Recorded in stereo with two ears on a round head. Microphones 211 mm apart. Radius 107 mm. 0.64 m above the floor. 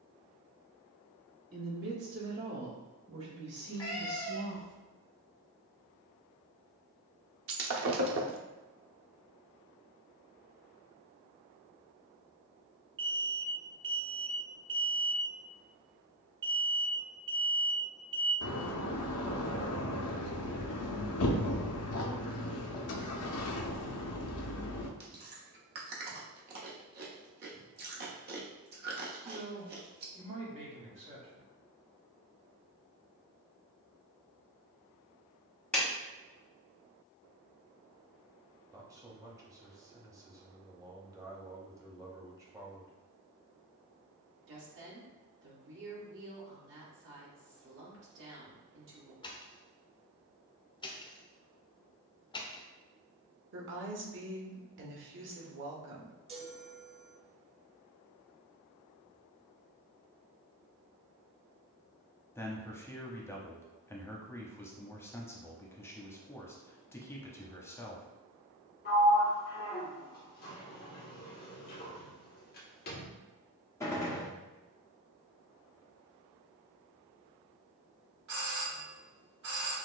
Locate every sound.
1.5 s a woman speaking: 35° right (ahead or behind), 1.2 m; by 4.5 s 75° right (ahead or behind), 3.5 m
3.5 s a cat meowing: 75° left (ahead or behind), 1.3 m
7.5 s breaking glass: 60° right (ahead or behind), 0.6 m
13.0 s an alarm: 50° right (ahead or behind), 0.6 m
18.4 s a door slam: 70° left (ahead or behind), 0.6 m
25.0 s chewing: 40° right (ahead or behind), 0.9 m
29.1 s a man speaking: 30° right (ahead or behind), 1.2 m
35.7 s a clap: 5° left (ahead or behind), 1.6 m
38.7 s a man speaking: 15° right (ahead or behind), 0.9 m
44.5 s a woman speaking: 55° right (ahead or behind), 1.8 m
49.2 s a pop: 20° left (ahead or behind), 0.5 m
53.5 s a woman speaking: 55° right (ahead or behind), 1.1 m
56.3 s a chime: 25° right (ahead or behind), 0.6 m
62.4 s a man speaking: 10° left (ahead or behind), 0.7 m
68.8 s a sliding door: 40° left (ahead or behind), 1.1 m
73.8 s a gunshot: 15° left (ahead or behind), 1.2 m
78.3 s a doorbell: 50° right (ahead or behind), 1.8 m